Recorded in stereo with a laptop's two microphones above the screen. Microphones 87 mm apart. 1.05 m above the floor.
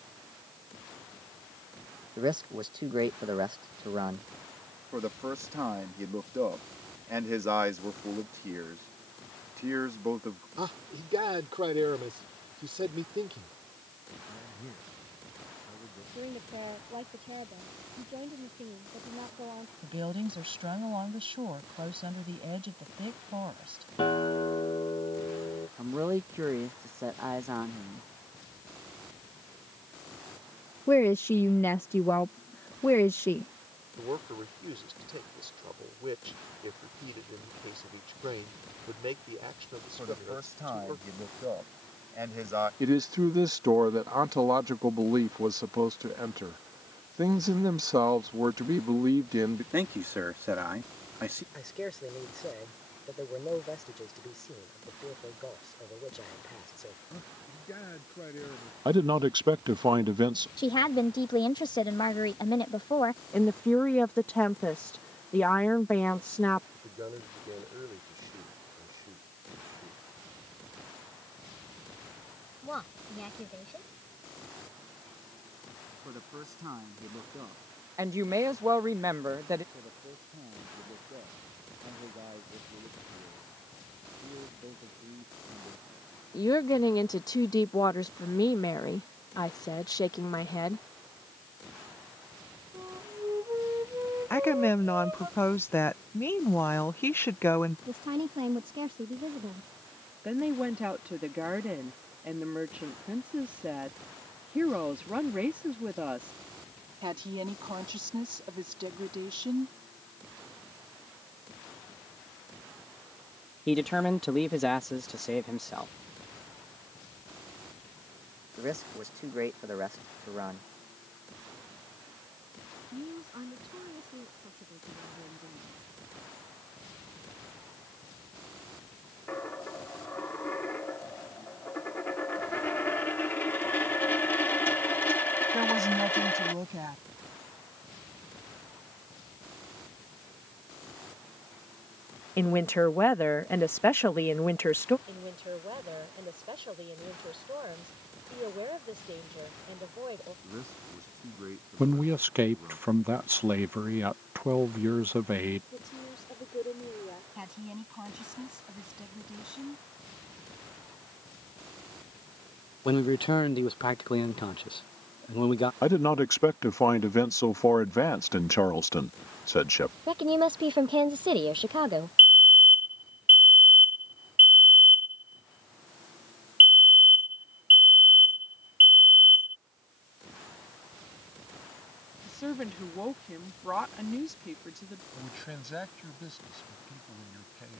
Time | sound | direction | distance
2.2 | a man speaking | 55° right (ahead or behind) | ?
4.9 | a man speaking | 35° right (ahead or behind) | ?
10.6 | a man speaking | 80° right | ?
14.3 | a man speaking | 25° left (ahead or behind) | ?
16.1 | a woman speaking | 90° right | ?
19.8 | a woman speaking | 85° right | ?
24.0 | a guitar | 75° left (ahead or behind) | ?
25.8 | a man speaking | 30° right (ahead or behind) | ?
30.9 | a woman speaking | 25° left (ahead or behind) | ?
34.0 | a man speaking | 75° right (ahead or behind) | ?
40.0 | a man speaking | 35° right (ahead or behind) | ?
42.8 | a man speaking | 45° right (ahead or behind) | ?
49.7 | a man speaking | 30° right (ahead or behind) | ?
51.5 | a man speaking | 5° left (ahead or behind) | ?
57.1 | a man speaking | 30° left (ahead or behind) | ?
58.9 | a man speaking | 55° right (ahead or behind) | ?
60.6 | a woman speaking | 55° left (ahead or behind) | ?
63.3 | a woman speaking | 20° left (ahead or behind) | ?
66.7 | a man speaking | 50° right (ahead or behind) | ?
72.6 | a woman speaking | 5° left (ahead or behind) | ?
76.0 | a man speaking | 40° right (ahead or behind) | ?
78.0 | a woman speaking | 35° right (ahead or behind) | ?
79.7 | a man speaking | 70° right (ahead or behind) | ?
86.3 | a woman speaking | 45° left (ahead or behind) | ?
92.7 | a flute | 35° right (ahead or behind) | ?
94.3 | a woman speaking | 25° left (ahead or behind) | ?
97.9 | a woman speaking | 65° right (ahead or behind) | ?
100.2 | a woman speaking | 15° right (ahead or behind) | ?
107.0 | a woman speaking | 65° right (ahead or behind) | ?
113.7 | a man speaking | 5° left (ahead or behind) | ?
118.6 | a man speaking | 35° right (ahead or behind) | ?
122.9 | a woman speaking | 55° right (ahead or behind) | ?
129.3 | a dropped coin | 20° left (ahead or behind) | ?
135.5 | a woman speaking | 40° right (ahead or behind) | ?
142.4 | a woman speaking | 25° left (ahead or behind) | ?
145.1 | a woman speaking | 70° right (ahead or behind) | ?
150.4 | a man speaking | 35° right (ahead or behind) | ?
151.8 | a man speaking | 25° right (ahead or behind) | ?
155.7 | a woman speaking | 50° left (ahead or behind) | ?
157.3 | a woman speaking | 10° right (ahead or behind) | ?
162.8 | a man speaking | 70° left (ahead or behind) | ?
165.8 | a man speaking | 35° left (ahead or behind) | ?
170.1 | a woman speaking | 60° right (ahead or behind) | ?
172.2 | a fire alarm | 20° right (ahead or behind) | ?
182.2 | a woman speaking | 5° right (ahead or behind) | ?
185.1 | a man speaking | centre (ahead or behind) | ?